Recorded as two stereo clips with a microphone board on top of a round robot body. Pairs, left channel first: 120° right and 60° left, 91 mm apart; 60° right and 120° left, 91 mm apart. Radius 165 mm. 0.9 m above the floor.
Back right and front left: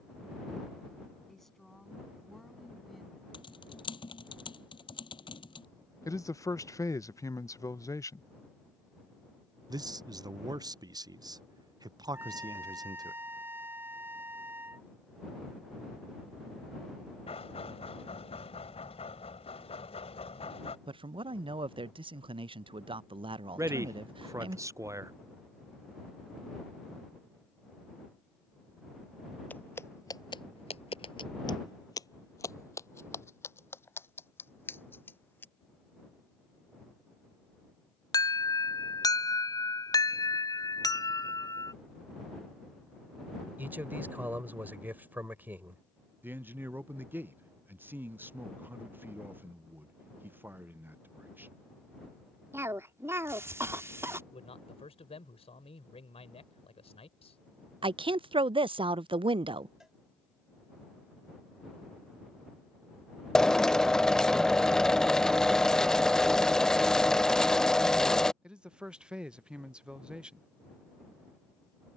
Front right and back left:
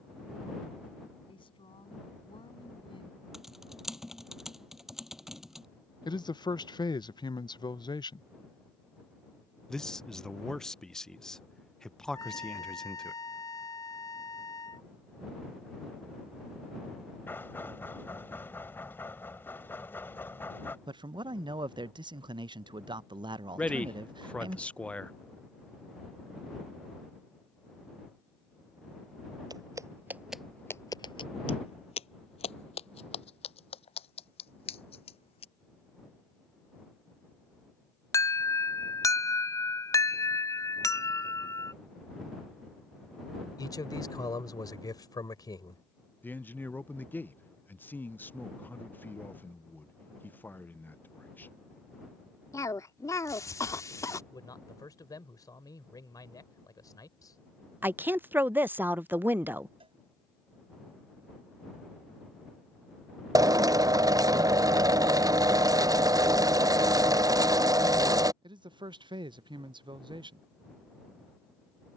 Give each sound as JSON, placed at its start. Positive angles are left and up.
{"t": 1.3, "sound": "a woman speaking", "azimuth_deg": -35}
{"t": 3.3, "sound": "typing on a keyboard", "azimuth_deg": -155}
{"t": 6.0, "sound": "a man speaking", "azimuth_deg": -75}
{"t": 9.7, "sound": "a man speaking", "azimuth_deg": 20}
{"t": 12.1, "sound": "a trumpet", "azimuth_deg": -10}
{"t": 17.3, "sound": "knocking", "azimuth_deg": -130}
{"t": 20.9, "sound": "a man speaking", "azimuth_deg": 85}
{"t": 23.6, "sound": "a man speaking", "azimuth_deg": 15}
{"t": 29.5, "sound": "footsteps", "azimuth_deg": 165}
{"t": 38.1, "sound": "an alarm", "azimuth_deg": -100}
{"t": 43.6, "sound": "a man speaking", "azimuth_deg": -10}
{"t": 46.2, "sound": "a man speaking", "azimuth_deg": 0}
{"t": 52.5, "sound": "a cough", "azimuth_deg": -5}
{"t": 54.3, "sound": "a man speaking", "azimuth_deg": -115}
{"t": 57.8, "sound": "a woman speaking", "azimuth_deg": 50}
{"t": 59.8, "sound": "a cowbell", "azimuth_deg": 145}
{"t": 63.4, "sound": "a drill", "azimuth_deg": 155}
{"t": 68.4, "sound": "a man speaking", "azimuth_deg": 140}